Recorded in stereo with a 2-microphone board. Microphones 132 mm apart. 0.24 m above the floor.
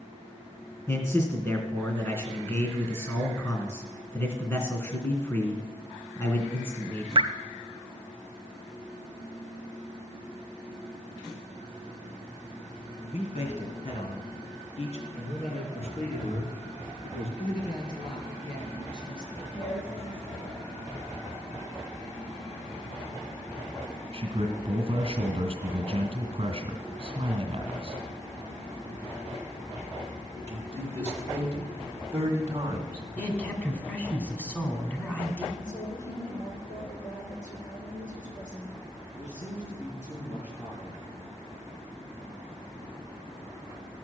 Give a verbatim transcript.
He insisted, therefore, that I should engage with a solemn promise that if the vessel should be freed, I would instantly leave. Be faithful, tell each agora posterior, She gripped both our shoulders with a gentle pressure, smiling at us. Do this thing thirty times. It kept her freshness of soul and her ideas.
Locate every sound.
0.9 s a man speaking: 20° left (ahead or behind), 2.5 m
7.2 s dripping: 45° right (ahead or behind), 0.6 m
13.0 s a man speaking: 55° left (ahead or behind), 2 m
15.1 s a man speaking: 50° left (ahead or behind), 3.5 m
17.4 s a woman speaking: 40° left (ahead or behind), 1.9 m
19.4 s a woman speaking: 35° left (ahead or behind), 3.5 m
24.1 s a man speaking: 45° right (ahead or behind), 2 m
30.5 s a man speaking: 20° right (ahead or behind), 1.6 m
33.2 s a man speaking: 10° left (ahead or behind), 1.9 m
35.6 s a woman speaking: 75° left (ahead or behind), 5 m
39.1 s a man speaking: 60° left (ahead or behind), 5 m